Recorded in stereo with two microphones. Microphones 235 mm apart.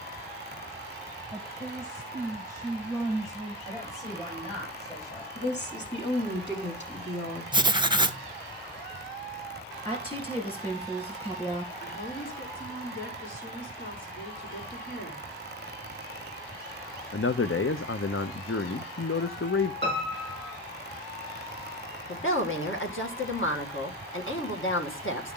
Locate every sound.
1.3 s a woman speaking: 15° left (ahead or behind), 1.4 m
3.6 s a woman speaking: 30° left (ahead or behind), 7.5 m
5.3 s a woman speaking: 55° left (ahead or behind), 3 m
7.5 s writing: 20° right (ahead or behind), 0.6 m
9.8 s a woman speaking: 25° left (ahead or behind), 3.5 m
11.8 s a woman speaking: 50° left (ahead or behind), 3.5 m
17.1 s a man speaking: 70° left (ahead or behind), 0.5 m
19.8 s a piano: 25° left (ahead or behind), 7.5 m
22.1 s a woman speaking: 65° left (ahead or behind), 1.8 m